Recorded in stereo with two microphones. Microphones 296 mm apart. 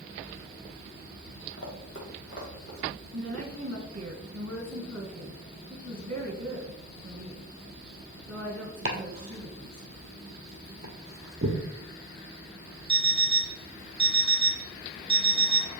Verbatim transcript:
And then I came up here and wrote some poetry. This was very good for me, so I don't suppose you.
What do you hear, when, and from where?
1.6 s running footsteps: 45° left (ahead or behind), 2.5 m
3.1 s a woman speaking: 50° right (ahead or behind), 1.7 m
8.8 s chopping: 45° right (ahead or behind), 1.7 m
12.9 s an alarm clock: 35° right (ahead or behind), 1.5 m